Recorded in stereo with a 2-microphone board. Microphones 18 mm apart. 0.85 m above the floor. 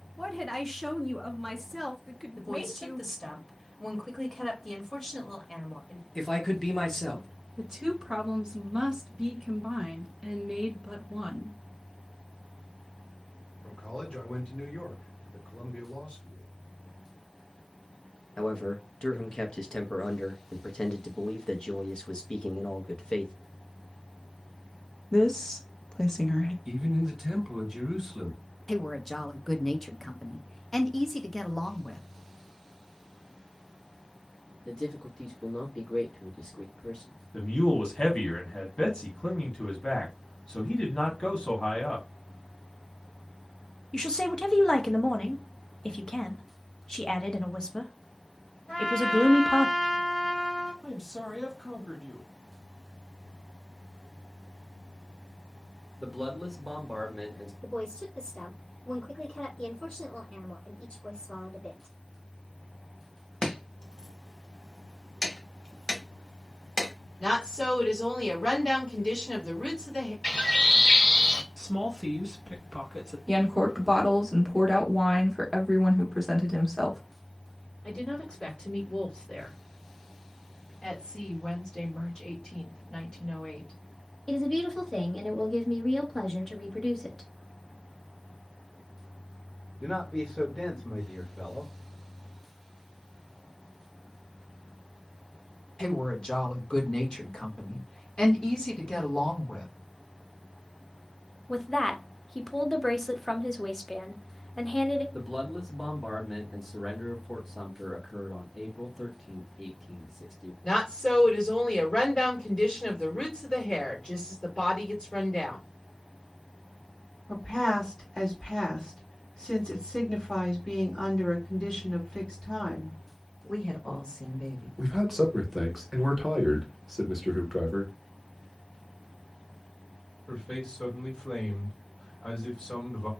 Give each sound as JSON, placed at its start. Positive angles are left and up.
{"t": 0.2, "sound": "a woman speaking", "side_deg": 10, "distance_m": 0.7}
{"t": 2.4, "sound": "a woman speaking", "side_deg": 25, "distance_m": 0.9}
{"t": 6.2, "sound": "a man speaking", "side_deg": 25, "distance_m": 0.9}
{"t": 7.6, "sound": "a woman speaking", "side_deg": -45, "distance_m": 0.7}
{"t": 13.6, "sound": "a man speaking", "side_deg": 75, "distance_m": 1.4}
{"t": 18.4, "sound": "a man speaking", "side_deg": 45, "distance_m": 0.6}
{"t": 25.1, "sound": "a woman speaking", "side_deg": 35, "distance_m": 0.5}
{"t": 26.6, "sound": "a man speaking", "side_deg": -30, "distance_m": 1.0}
{"t": 28.7, "sound": "a woman speaking", "side_deg": 20, "distance_m": 0.5}
{"t": 34.6, "sound": "a man speaking", "side_deg": 45, "distance_m": 1.2}
{"t": 37.3, "sound": "a man speaking", "side_deg": 65, "distance_m": 1.4}
{"t": 43.9, "sound": "a woman speaking", "side_deg": 40, "distance_m": 0.7}
{"t": 48.7, "sound": "a trumpet", "side_deg": 65, "distance_m": 1.5}
{"t": 50.8, "sound": "a man speaking", "side_deg": 30, "distance_m": 0.9}
{"t": 56.0, "sound": "a man speaking", "side_deg": 10, "distance_m": 0.8}
{"t": 57.6, "sound": "a woman speaking", "side_deg": 60, "distance_m": 1.7}
{"t": 63.4, "sound": "chopping", "side_deg": 45, "distance_m": 0.9}
{"t": 67.2, "sound": "a woman speaking", "side_deg": 65, "distance_m": 1.9}
{"t": 70.2, "sound": "a bird", "side_deg": 65, "distance_m": 1.9}
{"t": 71.6, "sound": "a woman speaking", "side_deg": -40, "distance_m": 1.0}
{"t": 73.3, "sound": "a woman speaking", "side_deg": -5, "distance_m": 0.8}
{"t": 77.8, "sound": "a woman speaking", "side_deg": 65, "distance_m": 1.9}
{"t": 80.8, "sound": "a woman speaking", "side_deg": 55, "distance_m": 1.4}
{"t": 84.3, "sound": "a woman speaking", "side_deg": 25, "distance_m": 1.0}
{"t": 89.8, "sound": "a man speaking", "side_deg": 40, "distance_m": 1.3}
{"t": 95.8, "sound": "a woman speaking", "side_deg": 55, "distance_m": 1.2}
{"t": 101.5, "sound": "a woman speaking", "side_deg": 20, "distance_m": 0.7}
{"t": 105.1, "sound": "a man speaking", "side_deg": 5, "distance_m": 1.0}
{"t": 110.6, "sound": "a woman speaking", "side_deg": 65, "distance_m": 1.9}
{"t": 117.3, "sound": "a woman speaking", "side_deg": 55, "distance_m": 1.8}
{"t": 123.4, "sound": "a woman speaking", "side_deg": 60, "distance_m": 1.3}
{"t": 124.8, "sound": "a man speaking", "side_deg": -5, "distance_m": 1.0}
{"t": 130.3, "sound": "a man speaking", "side_deg": 80, "distance_m": 1.7}